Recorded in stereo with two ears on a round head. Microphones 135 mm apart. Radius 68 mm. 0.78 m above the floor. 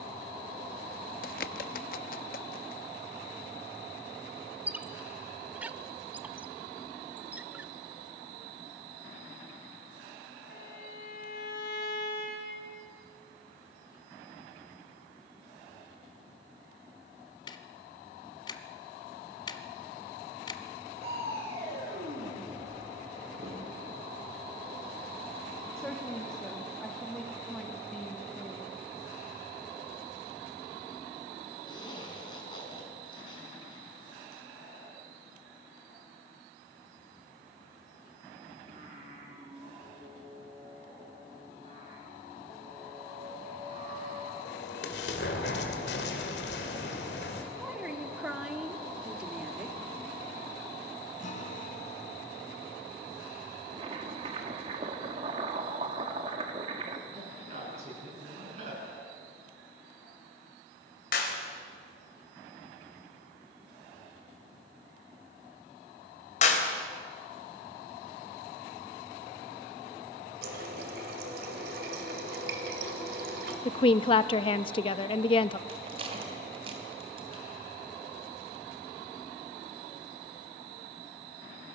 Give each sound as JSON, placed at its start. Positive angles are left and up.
{"t": 1.2, "sound": "a bird", "side_deg": 60, "distance_m": 0.7}
{"t": 4.7, "sound": "a squeak", "side_deg": -10, "distance_m": 0.6}
{"t": 10.5, "sound": "a violin", "side_deg": 70, "distance_m": 4.5}
{"t": 17.5, "sound": "ticking", "side_deg": 30, "distance_m": 1.1}
{"t": 21.0, "sound": "crushing", "side_deg": -40, "distance_m": 7.0}
{"t": 25.8, "sound": "a woman speaking", "side_deg": 5, "distance_m": 1.7}
{"t": 31.6, "sound": "a zipper", "side_deg": 30, "distance_m": 4.5}
{"t": 38.6, "sound": "singing", "side_deg": -50, "distance_m": 6.0}
{"t": 44.5, "sound": "an explosion", "side_deg": 80, "distance_m": 2.5}
{"t": 47.5, "sound": "a woman speaking", "side_deg": -5, "distance_m": 2.0}
{"t": 51.2, "sound": "a guitar", "side_deg": 50, "distance_m": 2.5}
{"t": 53.7, "sound": "boiling", "side_deg": -35, "distance_m": 1.8}
{"t": 57.1, "sound": "a man speaking", "side_deg": -50, "distance_m": 9.0}
{"t": 61.1, "sound": "a clap", "side_deg": 65, "distance_m": 4.0}
{"t": 66.4, "sound": "a clap", "side_deg": 50, "distance_m": 3.0}
{"t": 70.4, "sound": "a running tap", "side_deg": -70, "distance_m": 2.5}
{"t": 73.7, "sound": "a woman speaking", "side_deg": 35, "distance_m": 0.5}
{"t": 75.7, "sound": "a rattle", "side_deg": -40, "distance_m": 3.0}